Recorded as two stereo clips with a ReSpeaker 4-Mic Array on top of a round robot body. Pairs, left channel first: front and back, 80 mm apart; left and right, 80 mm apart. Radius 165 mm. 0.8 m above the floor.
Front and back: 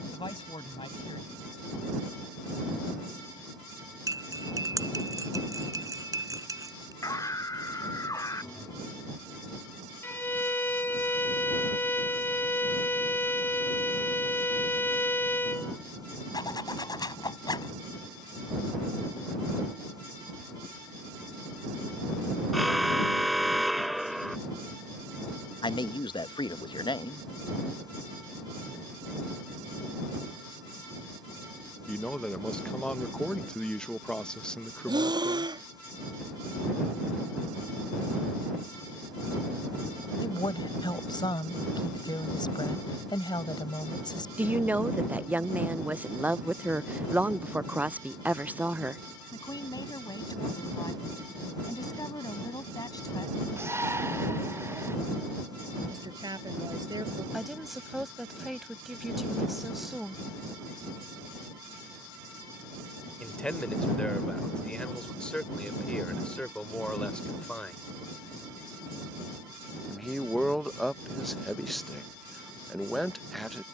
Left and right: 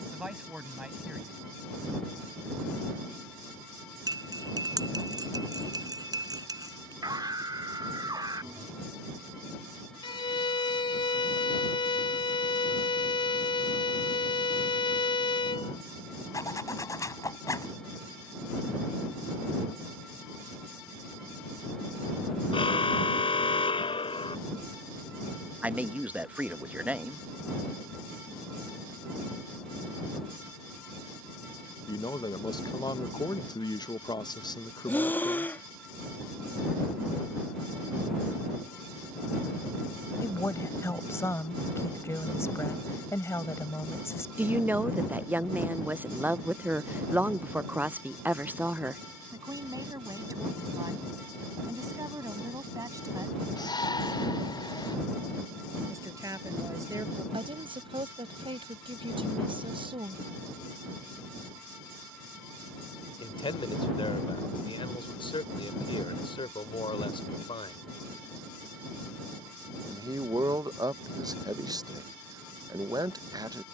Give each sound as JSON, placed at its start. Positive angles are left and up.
{"t": 0.1, "sound": "a man speaking", "azimuth_deg": -10}
{"t": 4.1, "sound": "cutlery clinking", "azimuth_deg": -130}
{"t": 7.0, "sound": "a scream", "azimuth_deg": -50}
{"t": 10.0, "sound": "a violin", "azimuth_deg": 65}
{"t": 16.3, "sound": "a zipper", "azimuth_deg": 40}
{"t": 22.5, "sound": "a car horn", "azimuth_deg": 90}
{"t": 25.6, "sound": "a man speaking", "azimuth_deg": -15}
{"t": 31.9, "sound": "a man speaking", "azimuth_deg": 80}
{"t": 34.9, "sound": "breathing", "azimuth_deg": 155}
{"t": 40.2, "sound": "a woman speaking", "azimuth_deg": 35}
{"t": 44.4, "sound": "a woman speaking", "azimuth_deg": -130}
{"t": 49.3, "sound": "a woman speaking", "azimuth_deg": -40}
{"t": 53.6, "sound": "a shout", "azimuth_deg": 120}
{"t": 55.9, "sound": "a woman speaking", "azimuth_deg": -140}
{"t": 57.3, "sound": "a woman speaking", "azimuth_deg": -90}
{"t": 63.2, "sound": "a man speaking", "azimuth_deg": 80}
{"t": 69.9, "sound": "a man speaking", "azimuth_deg": -90}